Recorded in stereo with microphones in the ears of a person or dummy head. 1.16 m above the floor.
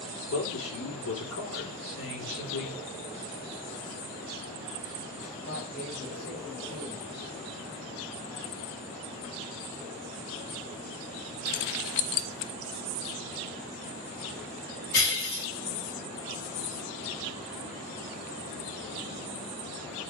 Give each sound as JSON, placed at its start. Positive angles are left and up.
{"t": 0.3, "sound": "a man speaking", "side_deg": 75, "distance_m": 2.5}
{"t": 5.3, "sound": "a man speaking", "side_deg": 60, "distance_m": 5.5}
{"t": 11.5, "sound": "keys jangling", "side_deg": 55, "distance_m": 0.5}
{"t": 14.9, "sound": "breaking glass", "side_deg": 60, "distance_m": 4.5}